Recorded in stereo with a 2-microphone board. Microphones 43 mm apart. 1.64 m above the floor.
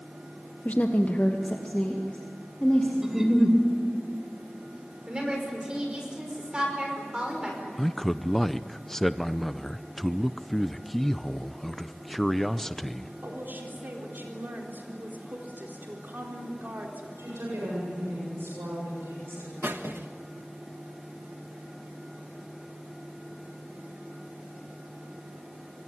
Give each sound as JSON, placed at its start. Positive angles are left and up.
{"t": 0.7, "sound": "a woman speaking", "side_deg": 45, "distance_m": 1.1}
{"t": 3.0, "sound": "a giggle", "side_deg": -10, "distance_m": 3.0}
{"t": 5.1, "sound": "a woman speaking", "side_deg": -20, "distance_m": 5.5}
{"t": 7.8, "sound": "a man speaking", "side_deg": 10, "distance_m": 0.6}
{"t": 13.2, "sound": "a woman speaking", "side_deg": -50, "distance_m": 3.5}
{"t": 17.2, "sound": "a woman speaking", "side_deg": -80, "distance_m": 8.0}
{"t": 19.6, "sound": "a squeak", "side_deg": -65, "distance_m": 1.4}